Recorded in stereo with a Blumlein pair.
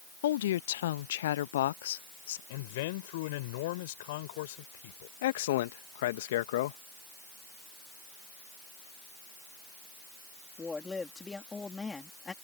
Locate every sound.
0.2 s a woman speaking: 60° left
2.5 s a man speaking: 50° left
5.2 s a man speaking: 55° left
10.6 s a woman speaking: 10° left